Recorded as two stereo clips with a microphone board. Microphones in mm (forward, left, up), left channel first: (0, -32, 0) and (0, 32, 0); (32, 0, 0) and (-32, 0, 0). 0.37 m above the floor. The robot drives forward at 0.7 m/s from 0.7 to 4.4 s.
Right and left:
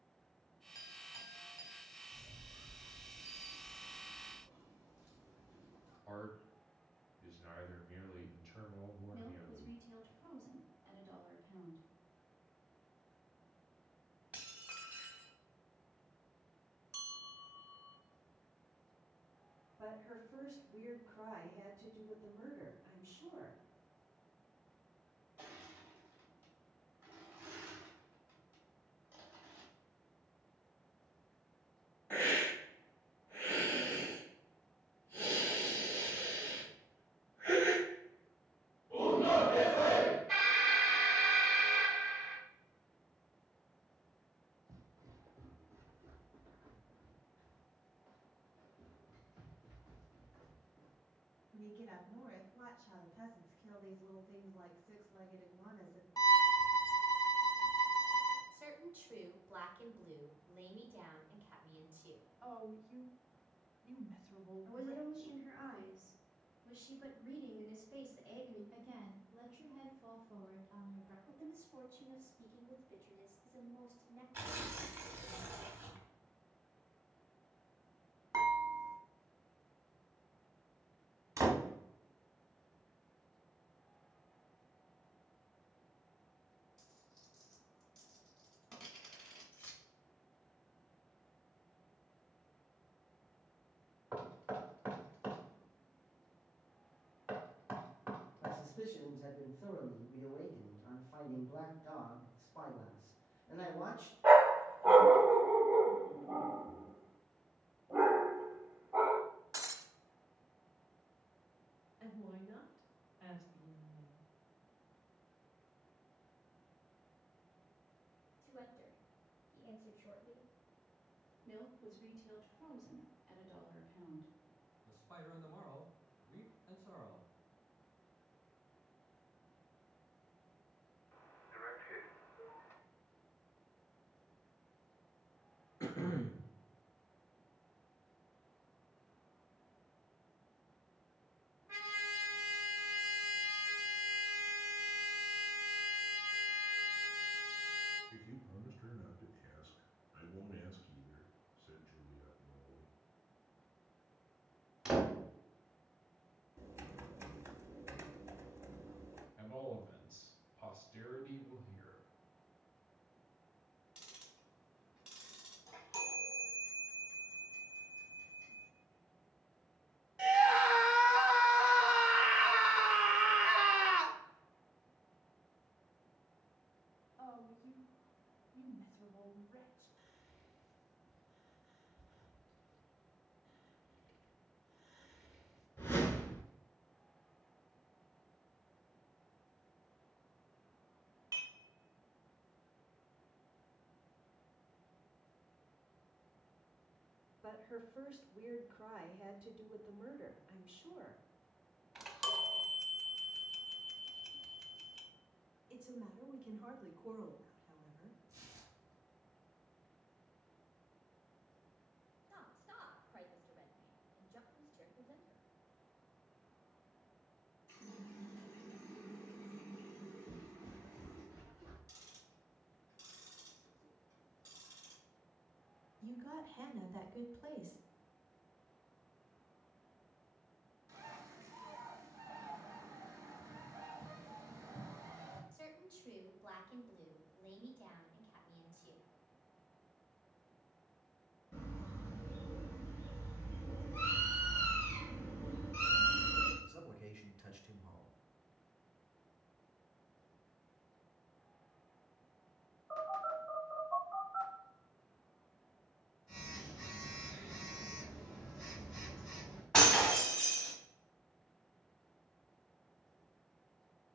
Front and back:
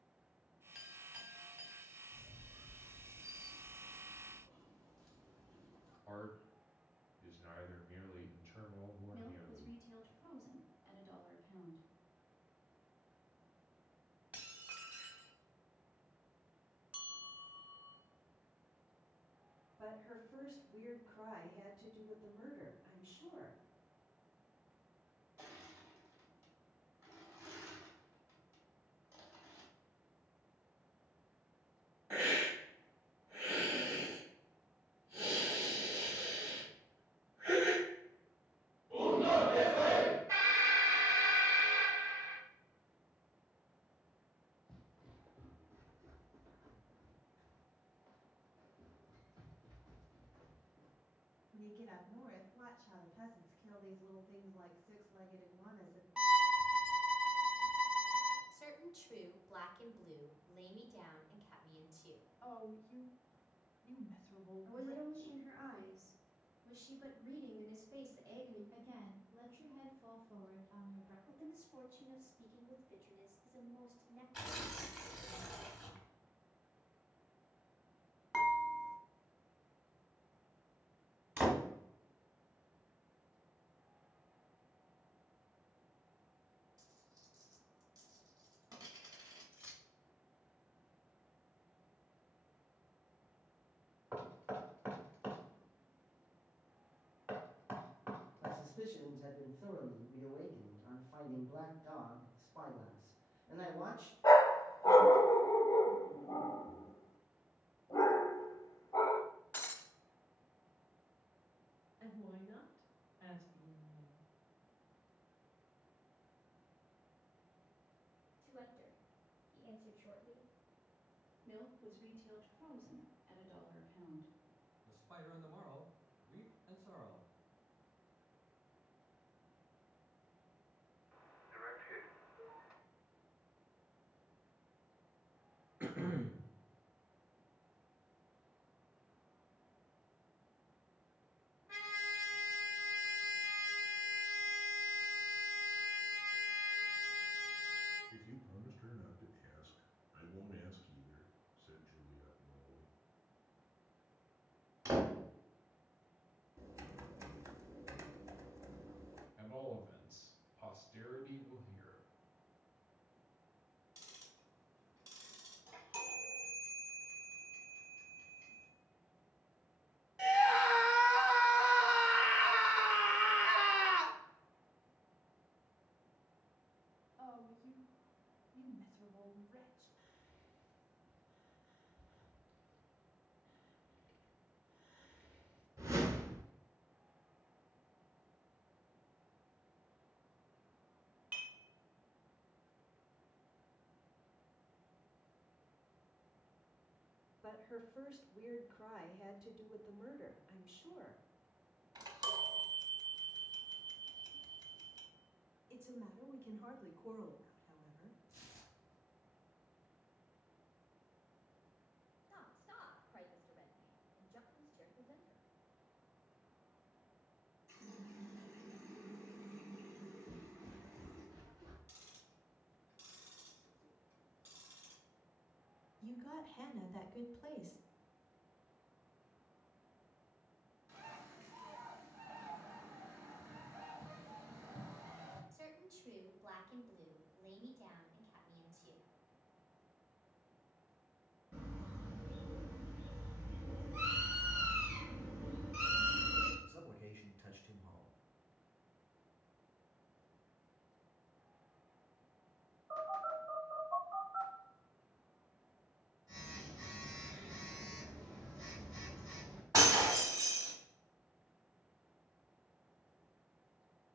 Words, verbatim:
Art is neither merely eternal nor merely... Milk was retailed frozen at a dollar a pound. But her first weird cry had to do with the murder, I'm sure. When you get up north, watch how the peasants kill these little things like six-legged iguanas and... Certain true black and blue lay me down and cut me in two. Oh, you... you miserable wretch. Was it only in her eyes? Was she but reading in his face the agony? Again, let your head fall forward on your breast. But the misfortune of speaking with bitterness is a most nectar. My suspicions had been thoroughly reawakened on finding Black Dog Spyglass, and I watched... And why not? Asked the young man. To enter, he answered shortly. Milk was retailed frozen at a dollar a pound. The spider and the marrow, grief and sorrow. Direct hit. If you promised her not to ask, I won't ask either, said Juliet low. At all events, posterity will hear. Oh, you... you miserable wretch. But her first weird cry had to do with the murder, I'm sure. It's a matter we can hardly quarrel about, however. Stop, stop, cried Mister Redmayne, and jumped from his chair to prevent her. You got Hannah that good place. Certain true black and blue lay me down and cut me in two. The supplication touched him home.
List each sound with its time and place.
0.8 s a clink: 95° right, 1.2 m; by 1.8 s 125° right, 1.5 m
2.1 s a squeak: 125° left, 1.0 m; by 6.0 s 160° left, 2.5 m
6.1 s a man speaking: 170° right, 1.7 m
9.1 s a woman speaking: 135° left, 2.5 m
14.3 s dishes clattering: 140° left, 0.9 m
16.9 s a bell: 110° left, 0.8 m
19.8 s a woman speaking: 125° left, 1.9 m
25.4 s crushing: 140° left, 2 m
32.1 s a hiss: 145° right, 2.5 m
38.9 s a shout: 135° right, 1.7 m
40.3 s an alarm: 175° right, 1.4 m
44.7 s footsteps: 80° left, 0.7 m; by 51.0 s 170° left, 3.5 m
51.5 s a woman speaking: 160° left, 2.5 m
56.2 s a violin: 105° right, 0.6 m
58.5 s a woman speaking: 95° left, 1.2 m
62.4 s a woman speaking: 35° left, 1.1 m
64.7 s a woman speaking: 155° left, 2.5 m
68.7 s a woman speaking: 160° left, 1.1 m
71.3 s a woman speaking: 130° left, 2 m
74.3 s tearing paper: 100° left, 1.2 m
78.3 s dishes clattering: 105° left, 1.1 m
81.4 s a door slam: 120° left, 1.4 m
86.8 s a dropped coin: 170° right, 1.6 m
89.5 s keys jangling: 145° right, 1.1 m
94.1 s knocking: 140° left, 1.4 m
98.4 s a man speaking: 160° right, 1.7 m
104.2 s a dog barking: 30° left, 0.6 m
109.5 s breaking glass: 60° left, 0.5 m
112.0 s a woman speaking: 175° left, 2 m
118.4 s a woman speaking: 130° right, 2.5 m
121.5 s a woman speaking: 175° right, 1.4 m
124.8 s a man speaking: 145° right, 2.5 m
131.1 s a man speaking: 120° right, 1.4 m
135.8 s throat clearing: 120° right, 1.6 m
141.7 s a trumpet: 140° left, 1.7 m
148.1 s a man speaking: 150° left, 1.9 m
154.8 s a door slam: 170° left, 1.2 m
156.6 s typing on a keyboard: 140° left, 0.7 m
159.4 s a man speaking: 145° right, 1.7 m
163.9 s ticking: 165° left, 1.5 m
165.7 s a chime: 125° right, 2 m
170.2 s a scream: 135° left, 0.9 m
177.2 s a woman speaking: 145° right, 1.9 m
180.0 s whispering: straight behind, 0.8 m
185.8 s a whoosh: 145° right, 0.7 m
191.3 s dishes clattering: 120° left, 1.6 m
197.4 s a woman speaking: 125° left, 0.9 m
201.9 s a chime: 175° left, 0.6 m
205.7 s a woman speaking: 155° left, 1.3 m
208.3 s tearing paper: 130° left, 2.0 m
212.3 s a woman speaking: 145° left, 1.5 m
217.7 s a running tap: 145° right, 1.3 m
220.3 s footsteps: 125° left, 1.7 m; by 221.8 s 160° left, 3.5 m
221.9 s ticking: 130° left, 2.5 m
226.0 s a woman speaking: 80° left, 1.0 m
230.9 s a bird: 125° left, 1.2 m
235.5 s a woman speaking: 155° right, 1.8 m
241.5 s a bird: 135° right, 2 m
246.6 s a man speaking: 160° left, 1.1 m
252.9 s a phone buzzing: 170° right, 2.5 m
259.7 s breaking glass: 165° right, 1.1 m